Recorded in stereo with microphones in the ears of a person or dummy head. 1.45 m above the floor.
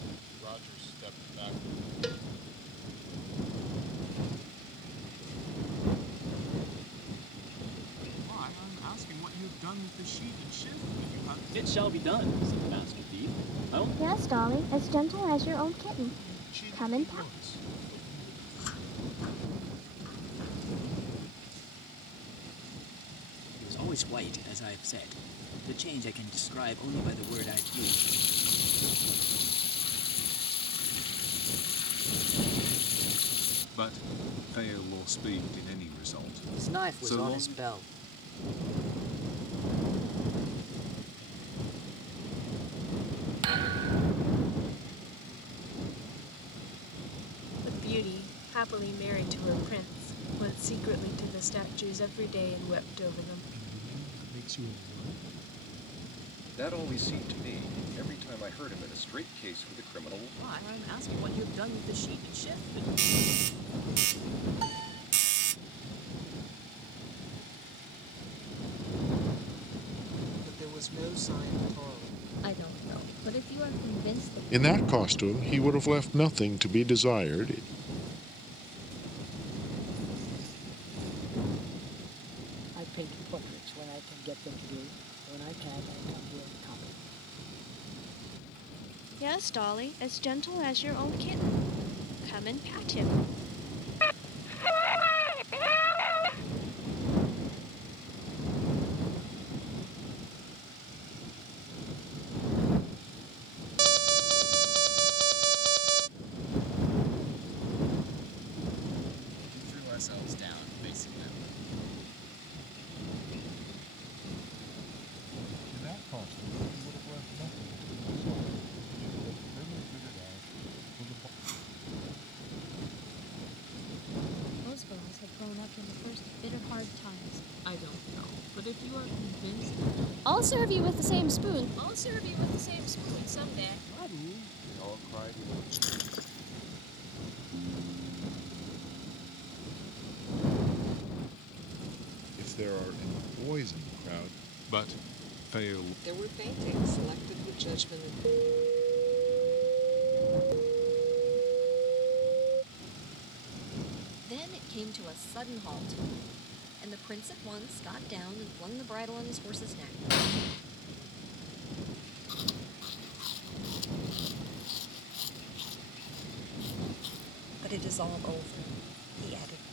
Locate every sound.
0.4 s a man speaking: 35° right (ahead or behind); by 1.9 s 30° right (ahead or behind)
2.0 s a cowbell: 5° right (ahead or behind)
8.3 s a man speaking: 55° right (ahead or behind)
11.5 s a man speaking: 60° right (ahead or behind)
14.0 s a woman speaking: 20° right (ahead or behind)
16.2 s a man speaking: 60° left (ahead or behind)
18.4 s a cupboard door: 75° left (ahead or behind)
23.6 s a man speaking: 60° left (ahead or behind)
27.2 s a running tap: 30° left (ahead or behind)
33.8 s a man speaking: 70° left (ahead or behind)
36.5 s a man speaking: 15° right (ahead or behind)
43.4 s a thud: 25° right (ahead or behind)
47.6 s a woman speaking: 85° left
53.5 s a man speaking: 45° right (ahead or behind)
56.6 s a man speaking: 10° left (ahead or behind)
60.4 s a man speaking: 65° right (ahead or behind)
63.0 s a doorbell: 55° right (ahead or behind)
64.6 s a piano: 30° right (ahead or behind)
70.5 s a woman speaking: 15° right (ahead or behind)
72.4 s a woman speaking: 85° left
74.5 s a man speaking: centre (ahead or behind)
82.8 s a man speaking: 25° right (ahead or behind)
89.2 s a woman speaking: 50° left (ahead or behind)
94.0 s a scream: 15° left (ahead or behind)
103.8 s an alarm: 25° right (ahead or behind)
109.5 s a man speaking: 65° right (ahead or behind)
115.7 s a man speaking: 5° right (ahead or behind)
121.4 s a whoosh: 55° right (ahead or behind)
124.6 s a woman speaking: 35° left (ahead or behind)
127.7 s a woman speaking: 35° left (ahead or behind)
130.2 s a woman speaking: 20° right (ahead or behind)
131.8 s a woman speaking: 75° right (ahead or behind)
133.9 s a man speaking: 25° left (ahead or behind)
135.7 s breaking glass: 80° left
137.5 s a piano: 55° right (ahead or behind)
142.4 s a man speaking: 50° right (ahead or behind)
144.7 s a man speaking: 60° left (ahead or behind)
146.0 s a woman speaking: 35° right (ahead or behind)
148.2 s an alarm: 70° right (ahead or behind)
154.2 s a woman speaking: 5° right (ahead or behind)
160.1 s a gunshot: 55° left (ahead or behind)
162.3 s chewing: 70° left (ahead or behind)
167.6 s a woman speaking: 40° right (ahead or behind)